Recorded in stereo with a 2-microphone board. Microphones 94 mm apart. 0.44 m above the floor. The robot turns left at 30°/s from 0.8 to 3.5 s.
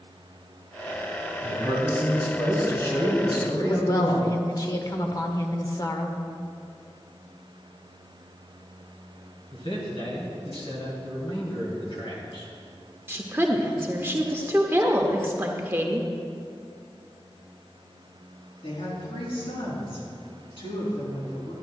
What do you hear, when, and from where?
1.4 s a man speaking: 170° right, 2.5 m; by 4.3 s 125° left, 2.5 m
3.6 s a woman speaking: 40° left (ahead or behind), 0.9 m
9.5 s a man speaking: 65° left (ahead or behind), 2.5 m
13.1 s a woman speaking: 25° right (ahead or behind), 0.8 m
18.6 s a woman speaking: 75° left (ahead or behind), 3.5 m